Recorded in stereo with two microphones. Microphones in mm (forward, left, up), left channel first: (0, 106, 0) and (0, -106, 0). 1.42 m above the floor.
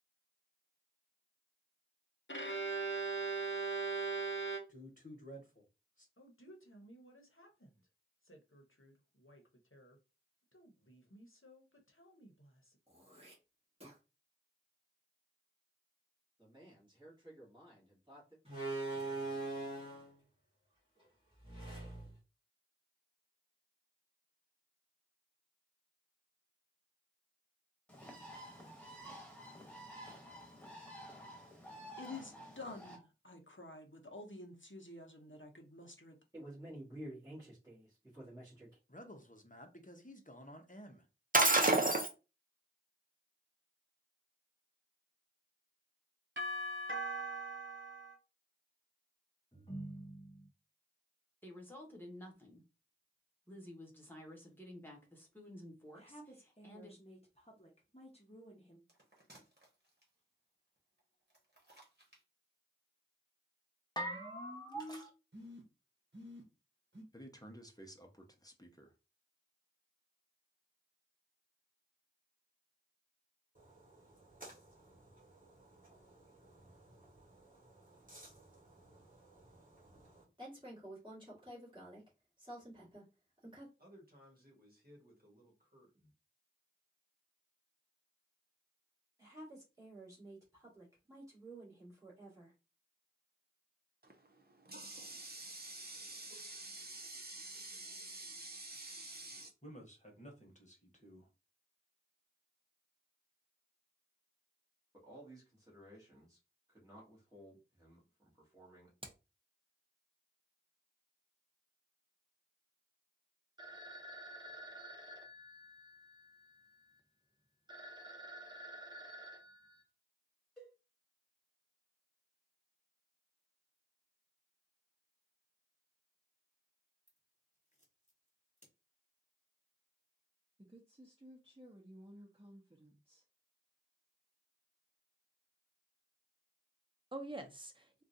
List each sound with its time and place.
2.3 s a violin: 60° left (ahead or behind), 0.6 m
4.7 s a man speaking: 50° left (ahead or behind), 1.0 m
6.2 s a woman speaking: 75° left (ahead or behind), 0.8 m
12.9 s throat clearing: 30° right (ahead or behind), 1.4 m
16.4 s a man speaking: 20° right (ahead or behind), 1.8 m
18.4 s a door slam: 25° right (ahead or behind), 1.9 m
27.9 s a bird: 5° left (ahead or behind), 0.9 m
32.0 s a woman speaking: 65° left (ahead or behind), 0.7 m
36.3 s a man speaking: 15° right (ahead or behind), 1.5 m
38.9 s a man speaking: 40° left (ahead or behind), 0.7 m
41.3 s breaking glass: 40° right (ahead or behind), 0.6 m
46.4 s a doorbell: 65° right (ahead or behind), 1.2 m
49.5 s a ringtone: 20° left (ahead or behind), 1.5 m
51.4 s a woman speaking: 10° left (ahead or behind), 1.1 m
56.0 s a woman speaking: 30° left (ahead or behind), 0.8 m
58.9 s a bell: 50° right (ahead or behind), 1.1 m
64.0 s a bell: 20° left (ahead or behind), 0.8 m
65.3 s a phone buzzing: 60° right (ahead or behind), 1.0 m
67.1 s a man speaking: 20° left (ahead or behind), 0.6 m
73.5 s a splash: 40° right (ahead or behind), 1.3 m
80.4 s a woman speaking: 20° right (ahead or behind), 2 m
83.8 s a man speaking: 45° right (ahead or behind), 1.4 m
89.2 s a woman speaking: 15° right (ahead or behind), 2 m
94.0 s a running tap: 50° right (ahead or behind), 0.5 m
99.6 s a man speaking: 35° left (ahead or behind), 0.9 m
104.9 s a man speaking: 15° right (ahead or behind), 1.7 m
109.0 s hammering: 25° right (ahead or behind), 0.5 m
113.6 s a phone ringing: 20° right (ahead or behind), 0.5 m
120.6 s a cowbell: centre (ahead or behind), 2.5 m
127.1 s scissors: 35° left (ahead or behind), 1.3 m
130.6 s a woman speaking: 25° right (ahead or behind), 0.6 m
137.1 s a woman speaking: 25° right (ahead or behind), 0.6 m